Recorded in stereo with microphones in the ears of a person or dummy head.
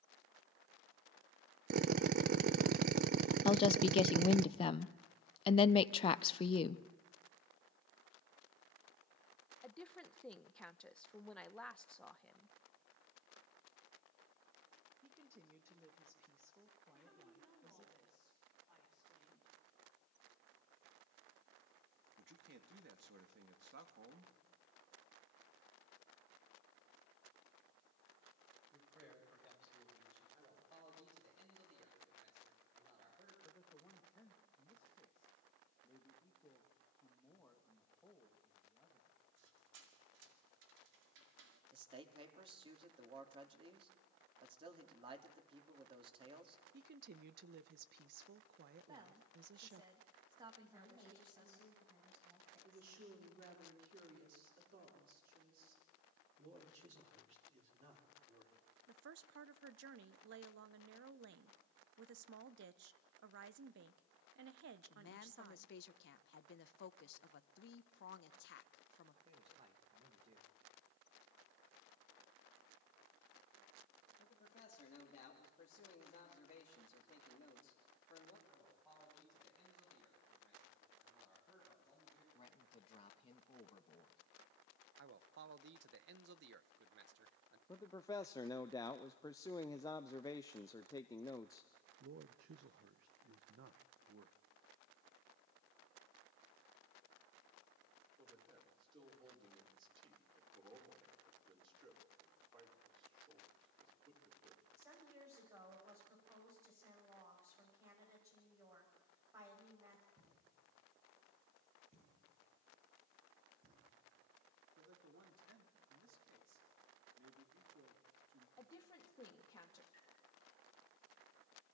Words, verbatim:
I'll just be getting wind of them, and then make tracks for you. A different thing, Countess, from when I last saw him. He continued to live his peaceful, quiet life as if... I exclaimed. But you can't do that sort of thing at Stockholm. With prayer, perhaps he will reach eternal apology to the ends of the earth, Good Master, without our hurt. So that the one-tenth in this case may be equal to more than the whole in the other. The state papers suited the war tragedies, but still he delighted the people with those tales. He continued to live his peaceful, quiet well, life as a shepherd. Stopping for a page or so soon behind the tall place. It is surely rather curious, a thoughtless choice. Lord Chislehurst is not worthy. The first part of her journey lay along a narrow lane, with a small ditch, a rising bank, and a hedge on each side. The man from the Spacer camp had been the focus of a three-prong attack from a famous height. Many did. The professor, no doubt, was pursuing his observations or taking notes. For in what apology to the ends of the earth, Good Master, without our hurt or Glumsbury threatened to drop him overboard. I will follow thee to the ends of the earth, Good Master. But the professor, no doubt, was pursuing his observations or taking notes. Lord Chislehurst is not worthy. So the head, still holding in his teeth the koromo that had been stripped from the fighter's shoulders, was put before them. Some years ago, it was proposed to send logs from Canada to New York by a new method. So that the one-tenth in this case may be equal to... A different thing, Countess.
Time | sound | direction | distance
1.7 | a drill | 50° right (ahead or behind) | 0.5 m
3.5 | a woman speaking | 35° left (ahead or behind) | 0.5 m
9.6 | a woman speaking | 10° left (ahead or behind) | 0.7 m
15.0 | a woman speaking | 20° right (ahead or behind) | 1.5 m
16.9 | a woman speaking | 10° right (ahead or behind) | 6 m
22.2 | a man speaking | 55° right (ahead or behind) | 1.8 m
28.7 | a man speaking | 15° right (ahead or behind) | 8 m
30.4 | a man speaking | 40° right (ahead or behind) | 7.5 m
33.4 | a man speaking | 5° left (ahead or behind) | 2 m
39.4 | a squeak | 75° right (ahead or behind) | 2 m
41.7 | a man speaking | 25° right (ahead or behind) | 2.5 m
46.7 | a woman speaking | 55° right (ahead or behind) | 0.8 m
48.9 | a woman speaking | 30° right (ahead or behind) | 2 m
50.6 | a woman speaking | 25° right (ahead or behind) | 8.5 m
52.6 | a woman speaking | 50° right (ahead or behind) | 4.5 m
56.4 | a man speaking | 35° right (ahead or behind) | 4 m
58.9 | a woman speaking | 80° right | 0.7 m
64.9 | a woman speaking | 70° left (ahead or behind) | 0.8 m
69.2 | a man speaking | 40° right (ahead or behind) | 2 m
74.2 | a man speaking | 30° left (ahead or behind) | 2.5 m
78.5 | a man speaking | 5° right (ahead or behind) | 9.5 m
82.3 | a man speaking | 35° left (ahead or behind) | 1.2 m
85.0 | a man speaking | 60° right (ahead or behind) | 0.8 m
87.7 | a man speaking | 10° left (ahead or behind) | 0.5 m
92.0 | a man speaking | 60° right (ahead or behind) | 0.7 m
98.2 | a man speaking | 25° right (ahead or behind) | 4.5 m
104.8 | a woman speaking | 25° right (ahead or behind) | 8.5 m
110.2 | a thud | 50° right (ahead or behind) | 10 m
114.8 | a man speaking | 75° right (ahead or behind) | 2.5 m
118.6 | a woman speaking | 15° left (ahead or behind) | 2.5 m
119.9 | tapping | 25° left (ahead or behind) | 10 m